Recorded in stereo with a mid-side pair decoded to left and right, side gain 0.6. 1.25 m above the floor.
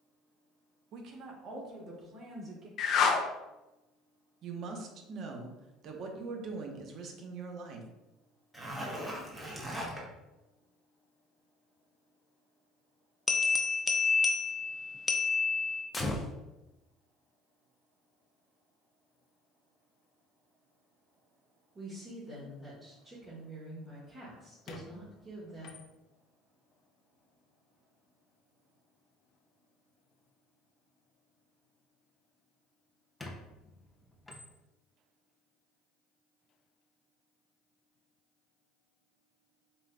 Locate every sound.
0.9 s a woman speaking: 60° right, 0.8 m; by 2.7 s 35° right, 3 m
2.8 s a whoosh: 50° left, 0.5 m
4.4 s a woman speaking: 55° right, 0.9 m
8.5 s a zipper: 15° right, 1.1 m
13.3 s a bell: 15° left, 0.6 m
15.9 s a gunshot: 15° left, 0.7 m
21.8 s a woman speaking: 25° right, 1.5 m
24.7 s a squeak: 55° left, 0.8 m
33.2 s a squeak: 15° left, 0.7 m